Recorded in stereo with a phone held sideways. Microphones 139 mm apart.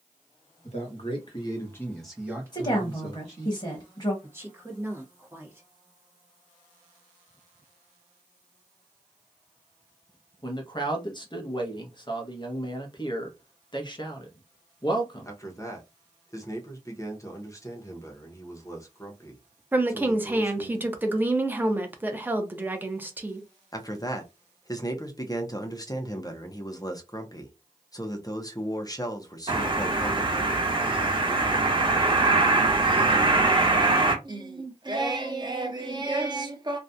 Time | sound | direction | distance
0.6 | a man speaking | 50° left (ahead or behind) | 1.2 m
2.5 | a woman speaking | 35° left (ahead or behind) | 0.9 m
4.2 | a woman speaking | 15° right (ahead or behind) | 1.0 m
10.4 | a man speaking | 35° left (ahead or behind) | 0.7 m
15.2 | a man speaking | 20° left (ahead or behind) | 0.8 m
19.7 | a woman speaking | 15° right (ahead or behind) | 0.5 m
23.7 | a man speaking | 25° left (ahead or behind) | 0.6 m
29.5 | a bird | 35° right (ahead or behind) | 0.6 m
34.2 | singing | 30° right (ahead or behind) | 0.5 m